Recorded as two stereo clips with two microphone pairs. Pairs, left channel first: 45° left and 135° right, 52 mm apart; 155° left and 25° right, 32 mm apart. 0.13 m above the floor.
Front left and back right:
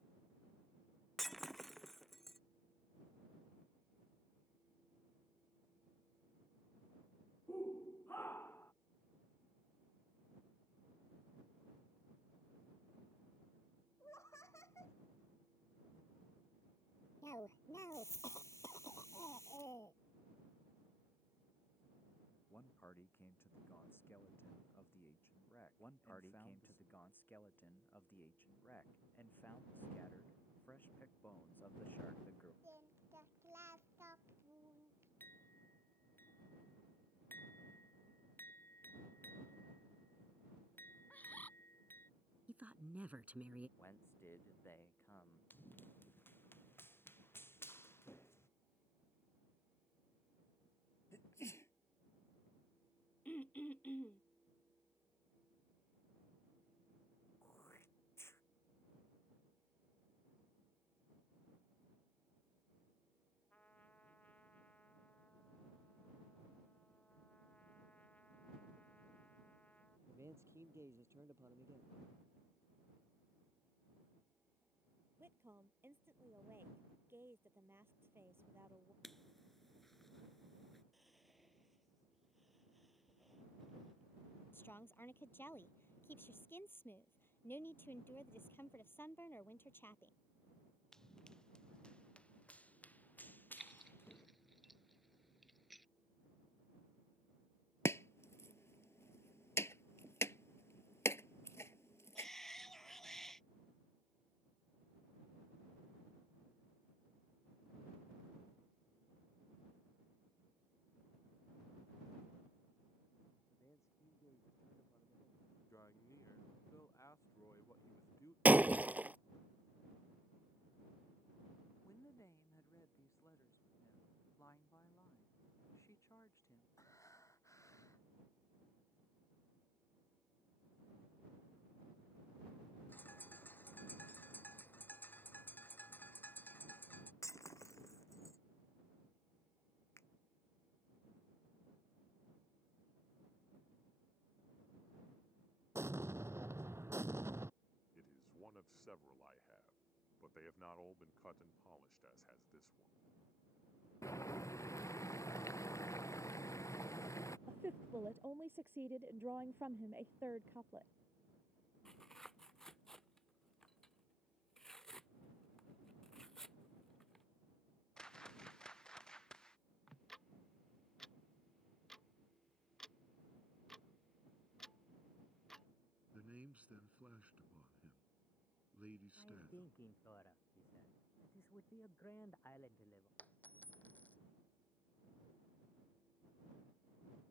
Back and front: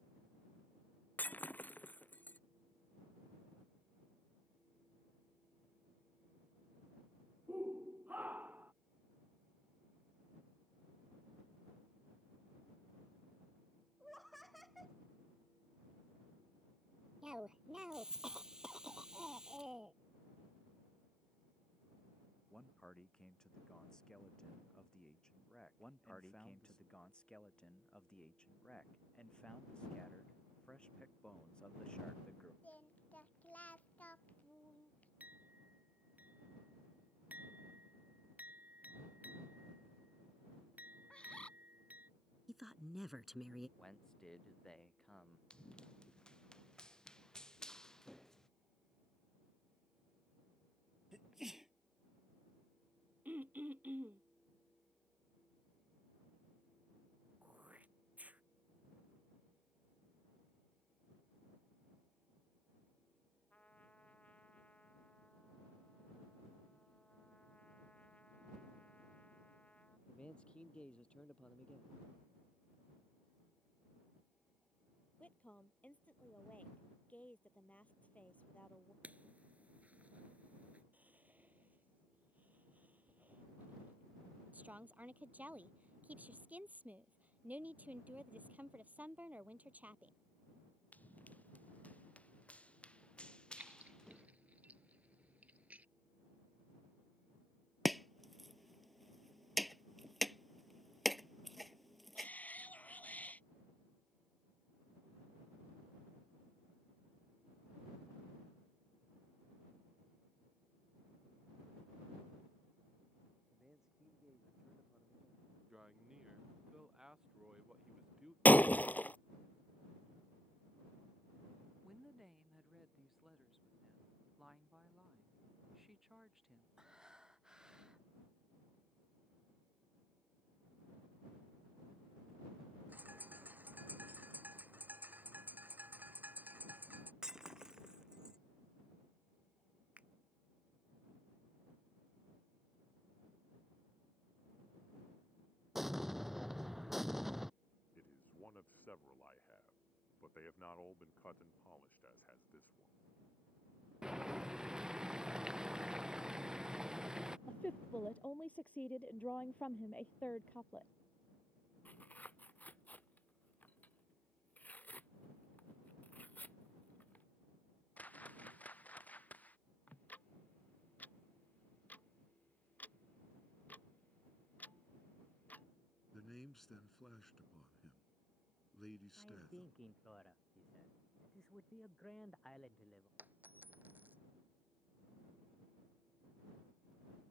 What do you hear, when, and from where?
1.2 s breaking glass: 130° left
7.5 s a shout: straight ahead
14.0 s laughter: 65° left
17.2 s a cough: 40° left
22.5 s a man speaking: 85° left
25.8 s a man speaking: 95° left
32.6 s singing: 170° right
35.2 s a clink: straight ahead
41.1 s a bird: 100° left
42.5 s a woman speaking: 105° right
43.8 s a man speaking: 85° left
45.5 s running footsteps: 95° left; by 48.5 s 80° left
51.1 s a sneeze: 50° left
53.2 s throat clearing: 10° right
57.4 s throat clearing: 10° left
63.5 s a trumpet: 105° left
70.1 s a man speaking: 155° right
75.2 s a woman speaking: 170° right
79.0 s writing: 40° right
80.9 s whispering: 45° right
84.5 s a woman speaking: 5° left
90.9 s running footsteps: 125° left; by 94.3 s 85° left
93.6 s keys jangling: 45° right
97.8 s chopping: 65° left
102.2 s a shout: 125° left
113.5 s a man speaking: 50° left
115.7 s a man speaking: 45° left
118.5 s breaking glass: 170° left
121.8 s a woman speaking: 55° left
126.8 s breathing: 40° left
132.9 s a bird: 5° right
137.2 s breaking glass: 40° left
140.0 s a finger snap: 15° left
145.8 s an explosion: 105° right
147.9 s a man speaking: 130° left
154.0 s boiling: 40° left
157.5 s a woman speaking: 175° right
161.8 s tearing paper: 125° left
168.0 s a whoosh: 120° left
169.9 s ticking: 125° left
176.1 s a man speaking: 135° right
179.2 s a man speaking: 85° left
183.2 s a dropped coin: 10° right